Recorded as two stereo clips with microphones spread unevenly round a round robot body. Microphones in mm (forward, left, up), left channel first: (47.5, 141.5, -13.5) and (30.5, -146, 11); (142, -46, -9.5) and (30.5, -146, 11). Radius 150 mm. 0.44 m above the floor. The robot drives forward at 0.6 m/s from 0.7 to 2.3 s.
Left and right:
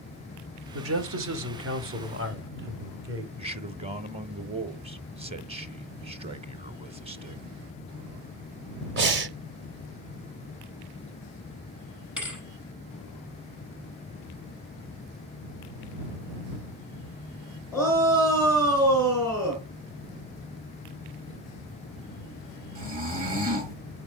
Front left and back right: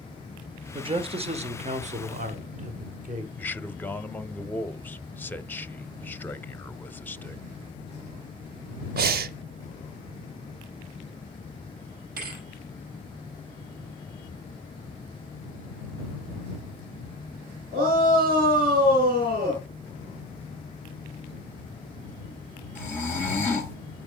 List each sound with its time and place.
0.7 s a man speaking: 95° right, 1.7 m; by 3.3 s 135° right, 1.9 m
3.4 s a man speaking: 25° right, 1.2 m
9.0 s breathing: 150° right, 0.8 m
12.2 s a thud: straight behind, 4 m
17.7 s a shout: 165° left, 4 m
22.8 s snoring: 35° right, 8 m